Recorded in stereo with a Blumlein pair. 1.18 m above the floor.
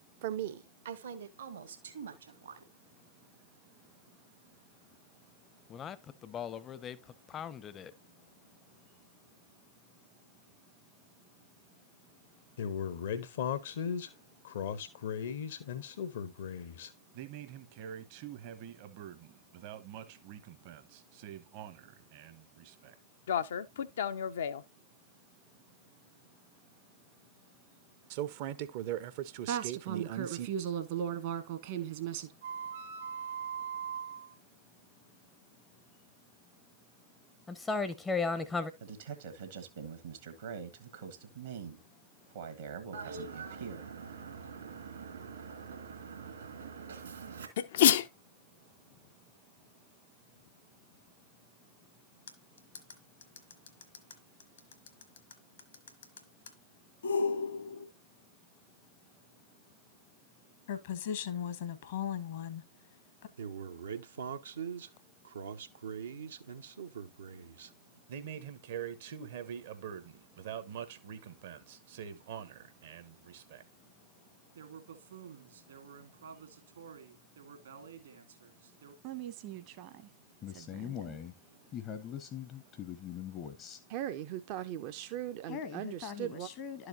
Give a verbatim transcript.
For me, I find it almost too much in one. When I put the ball over, they p pounded it. There were red foxes, cross grays, and silver grays. They made him carry too heavy a burden without much recompense, save honor and respect. Daughter, put down your veil. So frantic were their efforts to Fast escape from the, the unseen... Fast upon the curt refusal of the Lord of Arkle came his message. I'm sorry to carry on a conversation. A detective had just been with Mister Gray to the coast of Maine. Why there will presently appear. Her position was an appalling one. There were red foxes, cross grays, and silver grays. They made him carry too heavy a burden without much recompense, save honor and respect. There were buffoons, there were improvisatori, there were ballet dancers, there were... Let me see you try. The same Brandon. way he had listened to the human voice. Harry, who thought he was shrewd and Harry, understood who thought he was shrewd and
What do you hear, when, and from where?
0.2 s a woman speaking: 50° right, 0.6 m; by 2.7 s 70° right, 2 m
5.7 s a man speaking: 25° left, 0.7 m
12.6 s a man speaking: 60° left, 0.8 m
17.1 s a man speaking: 45° right, 1.0 m
23.3 s a woman speaking: 60° left, 0.6 m
28.1 s a man speaking: 50° right, 0.7 m
29.5 s a woman speaking: 50° right, 1.3 m
32.4 s a flute: 65° right, 1.8 m
37.5 s a man speaking: 15° left, 0.6 m
38.8 s a man speaking: 65° right, 1.4 m
42.9 s a toilet flushing: 70° right, 2 m
47.6 s a sneeze: 60° left, 0.6 m
52.3 s cutlery clinking: 70° left, 1.3 m
57.0 s a shout: 70° left, 1.3 m
60.7 s a woman speaking: 55° left, 1.0 m
63.4 s a man speaking: 70° right, 0.8 m
68.1 s a man speaking: 60° right, 1.0 m
74.5 s a man speaking: 65° right, 1.9 m
79.0 s a woman speaking: 45° right, 1.0 m
80.4 s a man speaking: 35° left, 0.7 m
83.9 s a woman speaking: 45° right, 0.6 m
85.5 s a woman speaking: 35° left, 0.8 m